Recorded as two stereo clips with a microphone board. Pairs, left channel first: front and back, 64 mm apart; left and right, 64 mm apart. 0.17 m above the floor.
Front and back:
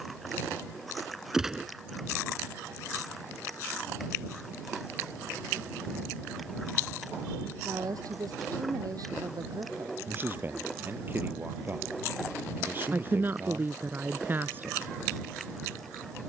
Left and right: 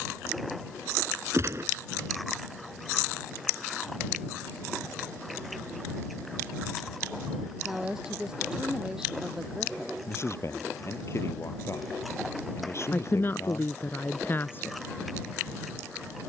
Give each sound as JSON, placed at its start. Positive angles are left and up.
{"t": 1.3, "sound": "a gunshot", "azimuth_deg": -100}
{"t": 7.6, "sound": "a woman speaking", "azimuth_deg": -170}
{"t": 10.1, "sound": "a man speaking", "azimuth_deg": 125}
{"t": 12.9, "sound": "a woman speaking", "azimuth_deg": 135}